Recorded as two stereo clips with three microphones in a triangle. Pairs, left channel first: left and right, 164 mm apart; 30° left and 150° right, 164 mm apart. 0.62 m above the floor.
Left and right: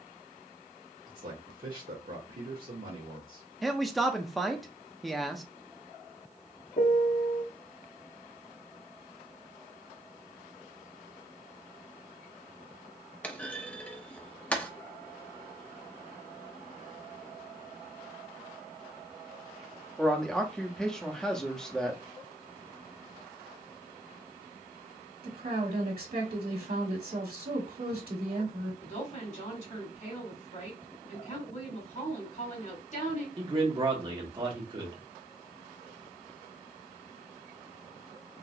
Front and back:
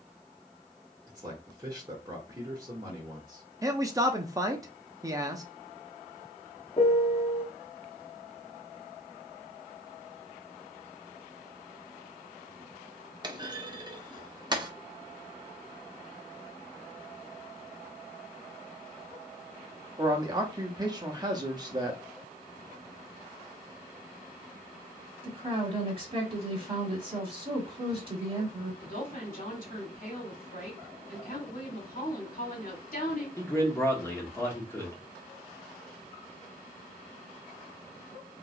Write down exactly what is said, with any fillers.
It's like the fish that brought Peter some money once. Can't we stop and fight? He asked. Or on the occupational hazards that... The crowd unexpectedly found itself so close to the Emperor. The Dauphin John turned pale with fright, and Count William of Holland calling out, "Downing!" He grinned broadly and thought he could.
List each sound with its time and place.
1.1 s a man speaking: 85° right, 1.1 m
3.6 s a man speaking: straight behind, 0.6 m
6.8 s a piano: 70° left, 0.5 m
13.2 s a clunk: 170° left, 0.6 m
20.0 s a man speaking: 175° left, 0.9 m
25.2 s a woman speaking: 100° right, 1.8 m
28.8 s a woman speaking: 55° left, 2 m
33.4 s a man speaking: 40° right, 1.4 m